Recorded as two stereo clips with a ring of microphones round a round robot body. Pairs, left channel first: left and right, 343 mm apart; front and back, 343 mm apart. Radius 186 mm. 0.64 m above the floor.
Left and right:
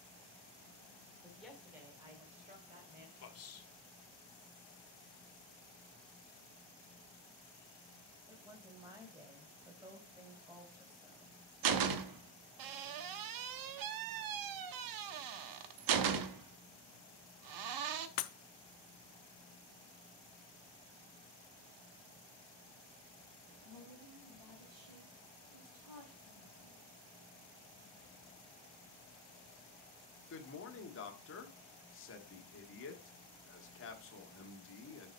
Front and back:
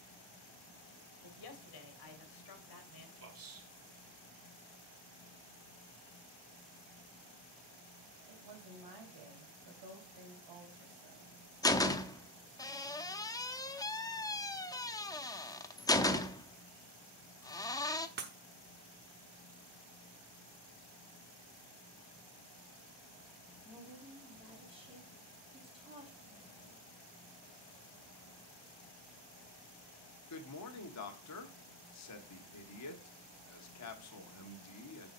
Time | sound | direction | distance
1.2 | a woman speaking | 5° left | 1.8 m
3.2 | a man speaking | 130° left | 1.9 m
8.3 | a woman speaking | 170° right | 4 m
11.6 | a door slam | 80° right | 0.7 m
18.2 | breaking glass | 115° left | 0.8 m
23.6 | a woman speaking | 105° right | 5 m
30.3 | a man speaking | 40° left | 1.2 m